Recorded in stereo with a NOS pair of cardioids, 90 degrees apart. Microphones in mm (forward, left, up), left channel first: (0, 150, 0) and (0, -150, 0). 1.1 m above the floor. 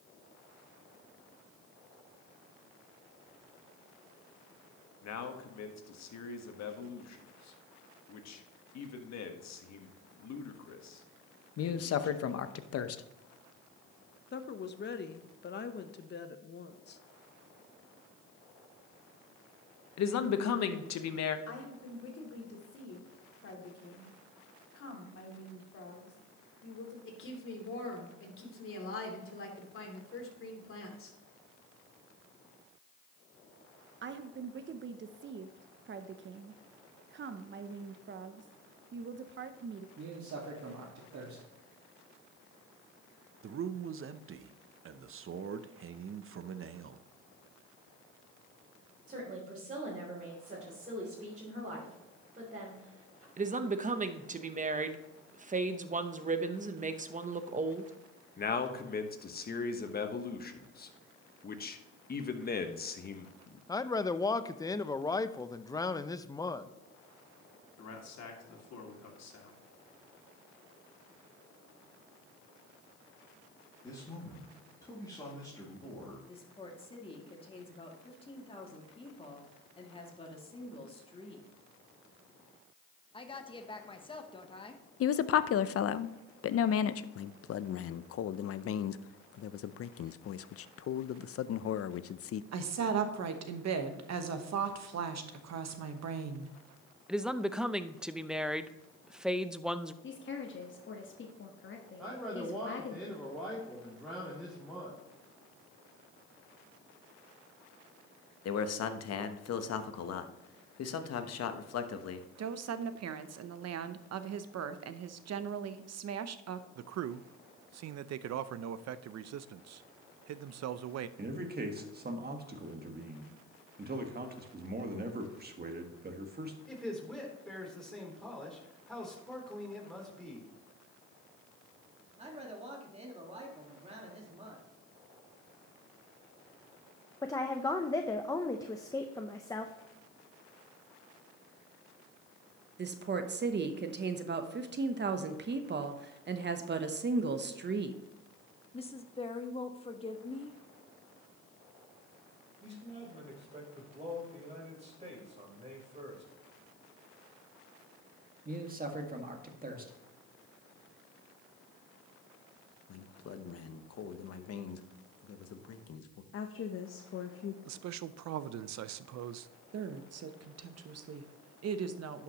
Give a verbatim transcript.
Now commenced a series of evolutions, which even then seemed ludicrous. Mew suffered from Arctic thirst. Supper was ready, but I went to bed at once. It is unbecoming to be married. I have been wickedly deceived, cried the king. Come, my winged frogs. You will it keeps me warm and keeps me alive until I can find the first green plants. I have been wickedly deceived, cried the king. Come, my winged frogs. You will depart from me. Mew suffered from Arctic thirst. The room was empty, and the sword hanging from a nail. Certainly Priscilla never made such a silly speech in her life. But then... It is unbecoming to be married, fades one's ribbons and makes one look old. Now commenced a series of evolutions, which even then seemed... I'd rather walk at the end of a rifle than drown in this mud. The rat sagged to the floor without a sound. This moment, till we saw Mister Moore. This port city contains about fifteen thousand people and has but a single street. I got to get back myself, don't I? He was a popular fellow, but no manager. My blood ran cold in my veins. There was a break in his voice which told of the sudden horror which had seized. I sat upright in bed as a thought flashed across my brain. It is unbecoming to be married, fades one's... These carriages, or to speak more correctly... I'd rather walk at the end of a rifle than drown in this mud. They were a suntanned, philosophical lot, who sometimes shot reflectively. Joe's sudden appearance in the land of his birth and his generally smashed up... The crew, seeing that they could offer no effective resistance, hid themselves away. In every case, some obstacle intervened, until the Countess was more than ever persuaded that her first... If his wit bears the same polish, how sparkling it must be. I'd rather walk at the end of a rifle than drown in this mud. But I had gone thither only to escape from myself. This port city contains about fifteen thousand people and has but a single street. Missus Barry won't forgive me? These madmen expect to blow up the United States on May first. Mew suffered from Arctic thirst. My blood ran cold in my veins. There was a break in his voice. After this, for a few... A special providence, I suppose. Third said contemptuously, it is not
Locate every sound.
5.0 s a man speaking: 60° left, 1.4 m
11.6 s a man speaking: 55° left, 0.8 m
14.3 s a woman speaking: 35° left, 0.9 m
20.0 s a woman speaking: 65° left, 1.0 m
21.5 s a woman speaking: 50° left, 2.5 m
27.1 s a woman speaking: 45° left, 3 m
34.0 s a woman speaking: 40° right, 0.6 m
40.0 s a man speaking: 60° right, 2.0 m
43.4 s a man speaking: 45° right, 0.7 m
49.1 s a woman speaking: 25° right, 3 m
53.4 s a woman speaking: 25° right, 0.9 m
58.4 s a man speaking: 30° left, 1.2 m
63.7 s a man speaking: 10° left, 0.5 m
67.8 s a man speaking: 60° left, 2.5 m
73.8 s a man speaking: 10° left, 2.5 m
76.3 s a woman speaking: 20° left, 2.5 m
83.1 s a woman speaking: 15° left, 1.0 m
85.0 s a woman speaking: 50° left, 0.6 m
87.2 s a man speaking: 50° left, 0.5 m
92.5 s a woman speaking: 65° right, 1.2 m
97.1 s a woman speaking: straight ahead, 0.5 m
100.0 s a woman speaking: 40° left, 1.3 m
102.0 s a man speaking: straight ahead, 2.5 m
108.5 s a man speaking: 55° left, 1.0 m
112.4 s a woman speaking: 55° right, 0.8 m
116.8 s a man speaking: 60° right, 0.5 m
121.2 s a man speaking: 30° right, 1.5 m
126.7 s a man speaking: straight ahead, 3.5 m
132.2 s a man speaking: 20° right, 1.8 m
137.2 s a woman speaking: 10° left, 0.7 m
142.8 s a woman speaking: 35° right, 0.9 m
148.7 s a woman speaking: 20° left, 1.2 m
152.6 s a man speaking: 20° right, 4 m
158.4 s a man speaking: 30° right, 1.9 m
162.9 s a man speaking: 55° left, 1.0 m
166.3 s a woman speaking: 45° left, 0.8 m
167.7 s a man speaking: 70° right, 0.5 m
169.7 s a woman speaking: 55° right, 0.9 m